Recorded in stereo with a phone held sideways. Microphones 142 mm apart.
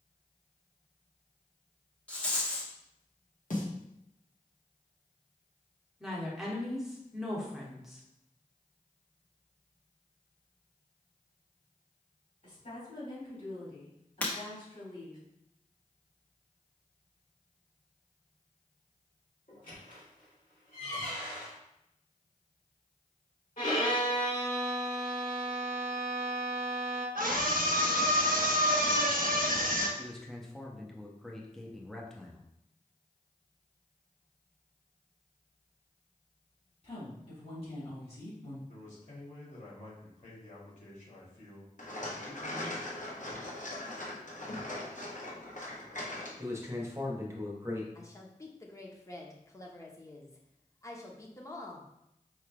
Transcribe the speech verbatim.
Neither enemies nor friends. A spasm of incredulity, a vast relief. He was transformed into a great gaping reptile. Hell, if one can't always eat one. There was any way that I might repay the obligation I feel. He was transformed into a great... I shall beat the great Fred, clever as he is. I shall beat them all.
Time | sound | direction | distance
2.1 | a rattle | 10° left (ahead or behind) | 1.1 m
3.5 | a snare drum | 65° left (ahead or behind) | 1.1 m
6.0 | a woman speaking | centre (ahead or behind) | 0.9 m
12.4 | a woman speaking | 55° left (ahead or behind) | 2 m
14.2 | breaking glass | 10° left (ahead or behind) | 0.8 m
19.5 | a squeak | 70° left (ahead or behind) | 1.7 m
23.6 | a violin | 70° left (ahead or behind) | 2 m
27.1 | a scream | 75° right (ahead or behind) | 0.7 m
30.0 | a man speaking | 5° left (ahead or behind) | 0.6 m
36.8 | a woman speaking | 45° left (ahead or behind) | 1.6 m
38.7 | a man speaking | 60° left (ahead or behind) | 1.6 m
41.8 | a rattle | 60° left (ahead or behind) | 0.9 m
46.4 | a man speaking | 20° right (ahead or behind) | 0.9 m
48.0 | a woman speaking | 20° left (ahead or behind) | 0.6 m